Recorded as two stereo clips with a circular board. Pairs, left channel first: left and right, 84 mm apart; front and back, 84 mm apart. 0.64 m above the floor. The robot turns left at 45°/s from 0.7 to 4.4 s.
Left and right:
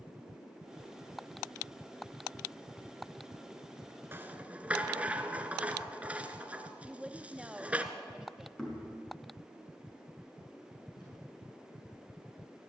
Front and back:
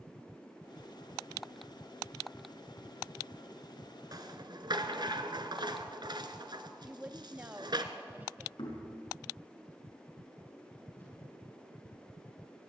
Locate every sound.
4.1 s a rattle: 150° right, 1.3 m; by 7.8 s 160° right, 1.3 m
6.8 s a woman speaking: 155° right, 1.0 m
8.6 s knocking: 10° left, 5.5 m
11.0 s tape being pulled: 65° left, 8 m